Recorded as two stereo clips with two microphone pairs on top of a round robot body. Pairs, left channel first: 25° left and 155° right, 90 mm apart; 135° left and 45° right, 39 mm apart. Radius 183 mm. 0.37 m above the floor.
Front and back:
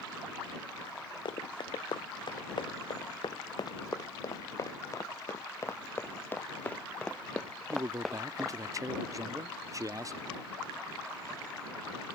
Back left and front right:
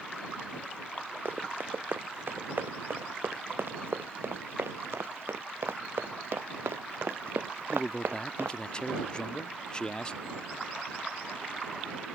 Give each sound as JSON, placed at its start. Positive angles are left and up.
{"t": 1.2, "sound": "running footsteps", "azimuth_deg": -5}
{"t": 7.7, "sound": "a man speaking", "azimuth_deg": -155}